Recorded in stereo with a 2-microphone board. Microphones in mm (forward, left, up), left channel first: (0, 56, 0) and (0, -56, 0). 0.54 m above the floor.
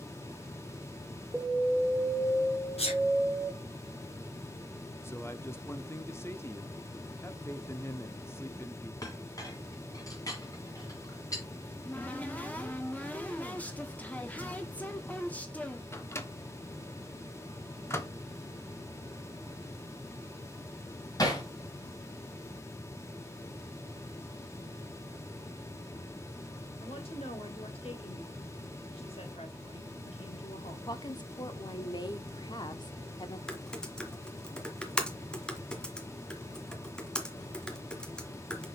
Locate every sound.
1.3 s an alarm: 5° right (ahead or behind), 2.5 m
2.8 s a sneeze: 65° left (ahead or behind), 3 m
5.0 s a man speaking: 25° left (ahead or behind), 0.8 m
9.0 s a clink: 30° left (ahead or behind), 3 m
11.7 s a cupboard door: 15° left (ahead or behind), 1.2 m
15.9 s a microwave: 25° left (ahead or behind), 1.1 m
21.2 s hammering: 35° left (ahead or behind), 2.5 m
26.8 s a woman speaking: 60° left (ahead or behind), 2.5 m
30.9 s a woman speaking: 40° left (ahead or behind), 0.9 m
33.5 s typing on a keyboard: 5° left (ahead or behind), 1.6 m